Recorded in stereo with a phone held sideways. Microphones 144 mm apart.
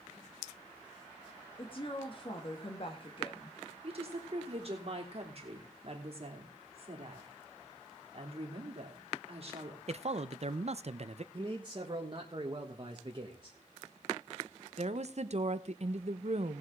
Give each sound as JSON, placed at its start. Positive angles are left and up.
{"t": 1.6, "sound": "a woman speaking", "side_deg": 40, "distance_m": 1.4}
{"t": 3.8, "sound": "a woman speaking", "side_deg": -50, "distance_m": 3.0}
{"t": 9.9, "sound": "a man speaking", "side_deg": -50, "distance_m": 0.6}
{"t": 11.3, "sound": "a man speaking", "side_deg": -35, "distance_m": 1.5}
{"t": 14.8, "sound": "a woman speaking", "side_deg": -55, "distance_m": 0.8}